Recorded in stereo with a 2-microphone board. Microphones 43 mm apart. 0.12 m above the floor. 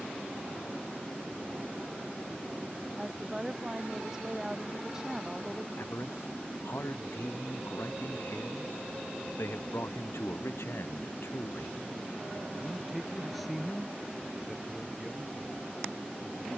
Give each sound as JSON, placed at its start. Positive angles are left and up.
{"t": 3.0, "sound": "a woman speaking", "side_deg": -15}
{"t": 5.8, "sound": "a man speaking", "side_deg": 75}
{"t": 12.6, "sound": "a man speaking", "side_deg": 0}